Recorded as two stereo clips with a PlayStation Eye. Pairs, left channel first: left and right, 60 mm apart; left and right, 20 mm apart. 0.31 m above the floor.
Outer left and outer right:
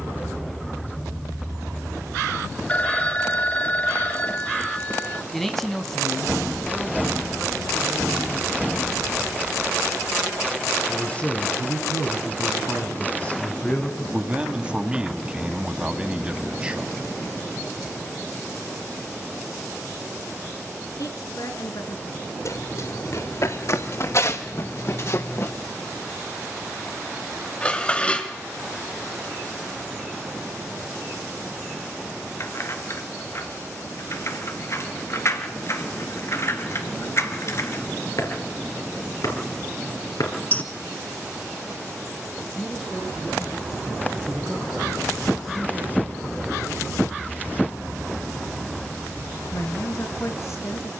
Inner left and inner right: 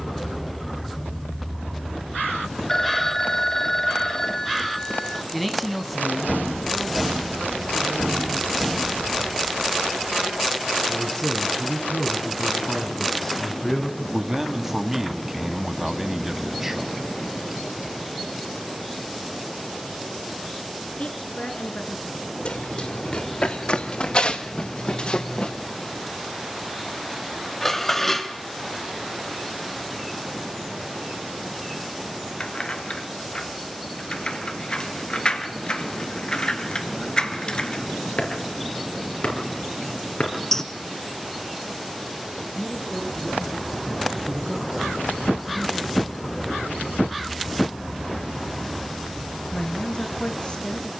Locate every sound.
2.7 s a phone ringing: 25° left (ahead or behind), 0.7 m
5.3 s a man speaking: 5° left (ahead or behind), 3 m
10.9 s a man speaking: 25° left (ahead or behind), 4 m
14.1 s a man speaking: 20° right (ahead or behind), 2.5 m
21.0 s a woman speaking: 70° left (ahead or behind), 3 m
22.4 s running footsteps: 55° left (ahead or behind), 4 m; by 25.5 s 50° left (ahead or behind), 2.5 m
27.6 s dishes clattering: 20° left (ahead or behind), 2.5 m
32.4 s keys jangling: 50° left (ahead or behind), 3 m
38.2 s chopping: 75° left (ahead or behind), 6.5 m
40.5 s a bird: 25° left (ahead or behind), 1.5 m
42.5 s a man speaking: 5° right (ahead or behind), 4 m
49.5 s a woman speaking: 50° left (ahead or behind), 4.5 m